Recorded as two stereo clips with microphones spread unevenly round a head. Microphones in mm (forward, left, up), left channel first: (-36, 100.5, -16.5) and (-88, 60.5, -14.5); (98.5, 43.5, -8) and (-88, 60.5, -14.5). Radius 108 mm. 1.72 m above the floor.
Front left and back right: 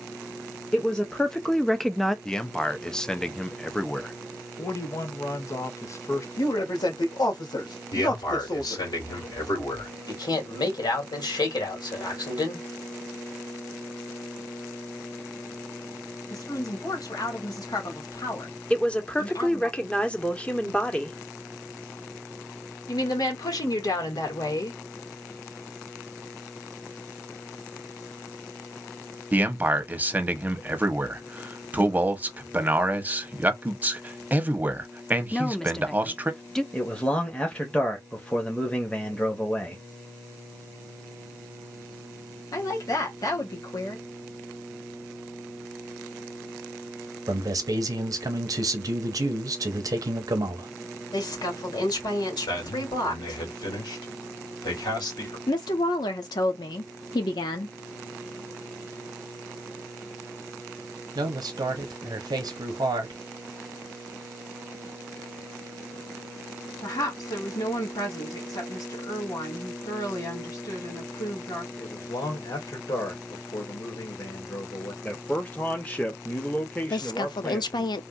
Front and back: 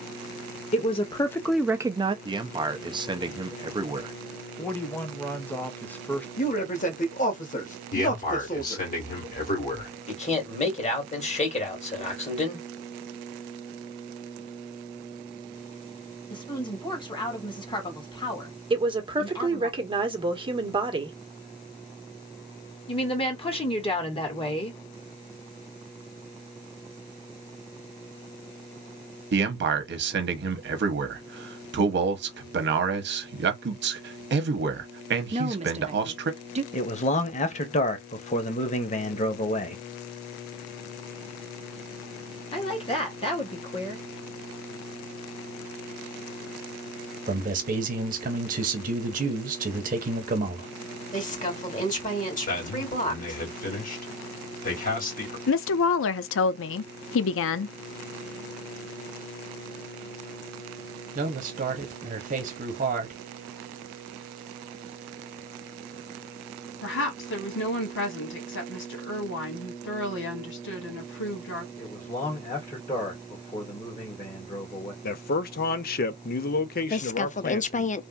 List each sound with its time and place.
0.7 s a woman speaking: 40° right, 0.6 m; by 2.1 s 130° left, 0.6 m
2.2 s a man speaking: 115° left, 0.7 m
4.6 s a man speaking: 75° left, 1.1 m
6.4 s a man speaking: 45° left, 1.7 m
7.9 s a man speaking: 40° left, 2.5 m
10.1 s a man speaking: 50° left, 2.5 m
16.3 s a woman speaking: 60° left, 2 m
18.7 s a woman speaking: 110° left, 1.5 m
22.9 s a woman speaking: 55° left, 1.9 m
29.3 s a man speaking: 150° left, 1.1 m
35.3 s a woman speaking: 120° left, 1.0 m
36.7 s a man speaking: 35° right, 0.8 m
42.5 s a woman speaking: 50° left, 1.2 m
47.3 s a man speaking: 140° right, 1.0 m
51.1 s a woman speaking: 45° left, 2.5 m
52.5 s a man speaking: 40° left, 2.5 m
55.5 s a woman speaking: straight ahead, 0.5 m
61.1 s a man speaking: 135° right, 1.0 m
66.8 s a woman speaking: straight ahead, 1.8 m
71.8 s a man speaking: 60° left, 1.9 m
75.0 s a man speaking: 35° right, 0.5 m
76.9 s a woman speaking: 50° left, 0.6 m